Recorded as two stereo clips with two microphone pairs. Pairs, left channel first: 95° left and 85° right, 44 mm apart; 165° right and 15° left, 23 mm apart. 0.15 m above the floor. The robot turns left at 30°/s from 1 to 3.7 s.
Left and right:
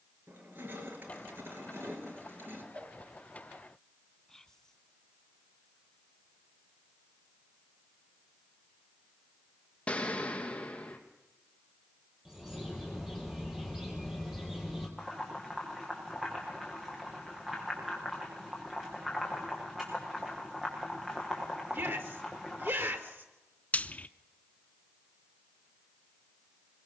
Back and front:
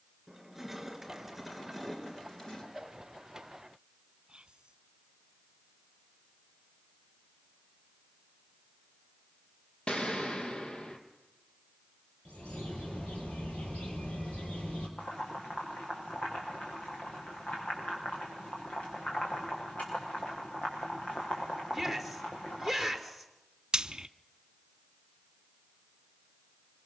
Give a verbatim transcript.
Yes! Yes!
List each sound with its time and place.
0.3 s crushing: 60° right, 3 m; by 2.6 s 110° right, 3 m
2.7 s a cowbell: 95° right, 9 m; by 2.9 s 100° right, 9 m
4.3 s whispering: 15° left, 1.1 m
9.9 s an explosion: 160° left, 2.5 m
12.2 s a bird: 160° right, 5 m
15.0 s boiling: 160° right, 6.5 m
21.7 s a shout: 75° right, 3.5 m
23.7 s frying: 60° left, 0.6 m